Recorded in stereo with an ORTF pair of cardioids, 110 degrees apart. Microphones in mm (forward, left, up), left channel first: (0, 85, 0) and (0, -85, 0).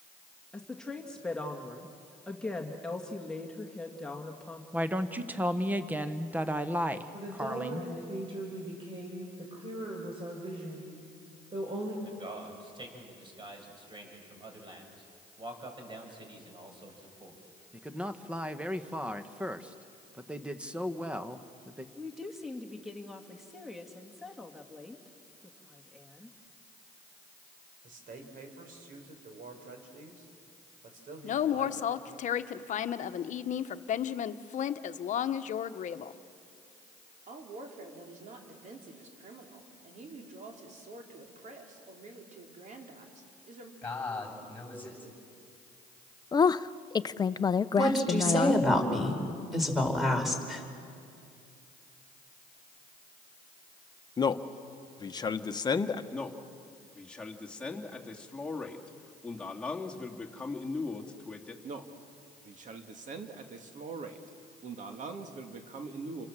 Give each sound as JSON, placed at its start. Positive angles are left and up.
{"t": 0.5, "sound": "a woman speaking", "azimuth_deg": 5, "distance_m": 1.9}
{"t": 4.7, "sound": "a woman speaking", "azimuth_deg": -10, "distance_m": 1.2}
{"t": 7.1, "sound": "a woman speaking", "azimuth_deg": -35, "distance_m": 5.0}
{"t": 12.0, "sound": "a man speaking", "azimuth_deg": -30, "distance_m": 6.0}
{"t": 17.7, "sound": "a man speaking", "azimuth_deg": -5, "distance_m": 1.5}
{"t": 21.9, "sound": "a woman speaking", "azimuth_deg": 0, "distance_m": 2.5}
{"t": 27.8, "sound": "a man speaking", "azimuth_deg": -55, "distance_m": 5.0}
{"t": 31.2, "sound": "a woman speaking", "azimuth_deg": 50, "distance_m": 1.2}
{"t": 37.3, "sound": "a woman speaking", "azimuth_deg": -50, "distance_m": 4.5}
{"t": 43.8, "sound": "a man speaking", "azimuth_deg": 10, "distance_m": 7.0}
{"t": 46.3, "sound": "a woman speaking", "azimuth_deg": 25, "distance_m": 0.7}
{"t": 47.7, "sound": "a woman speaking", "azimuth_deg": 0, "distance_m": 5.0}
{"t": 54.2, "sound": "a man speaking", "azimuth_deg": 25, "distance_m": 1.4}
{"t": 56.1, "sound": "a man speaking", "azimuth_deg": 5, "distance_m": 2.5}
{"t": 61.6, "sound": "a man speaking", "azimuth_deg": -50, "distance_m": 2.0}